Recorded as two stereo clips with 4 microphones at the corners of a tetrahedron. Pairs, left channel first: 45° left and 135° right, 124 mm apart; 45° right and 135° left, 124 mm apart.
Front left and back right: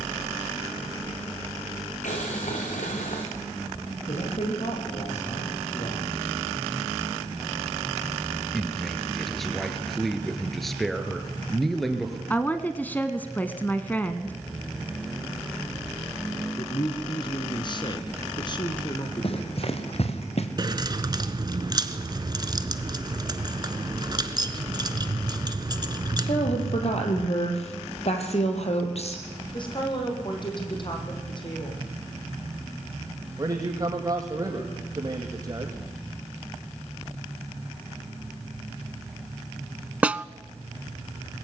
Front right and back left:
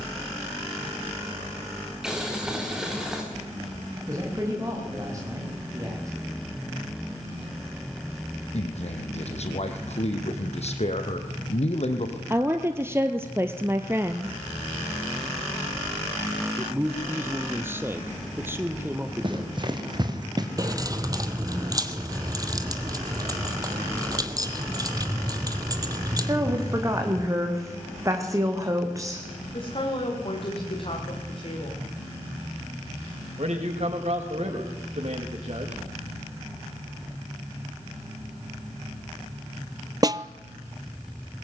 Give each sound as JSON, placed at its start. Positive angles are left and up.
{"t": 2.0, "sound": "boiling", "azimuth_deg": 50, "distance_m": 5.5}
{"t": 4.1, "sound": "a man speaking", "azimuth_deg": 70, "distance_m": 9.0}
{"t": 8.5, "sound": "a man speaking", "azimuth_deg": -45, "distance_m": 3.0}
{"t": 12.3, "sound": "a woman speaking", "azimuth_deg": 100, "distance_m": 1.1}
{"t": 16.6, "sound": "a man speaking", "azimuth_deg": 70, "distance_m": 2.0}
{"t": 19.2, "sound": "running footsteps", "azimuth_deg": 85, "distance_m": 3.5}
{"t": 20.6, "sound": "keys jangling", "azimuth_deg": -175, "distance_m": 1.4}
{"t": 26.3, "sound": "a woman speaking", "azimuth_deg": 70, "distance_m": 4.5}
{"t": 29.5, "sound": "a woman speaking", "azimuth_deg": -5, "distance_m": 7.0}
{"t": 33.4, "sound": "a man speaking", "azimuth_deg": 165, "distance_m": 5.5}
{"t": 40.0, "sound": "a snare drum", "azimuth_deg": 155, "distance_m": 0.5}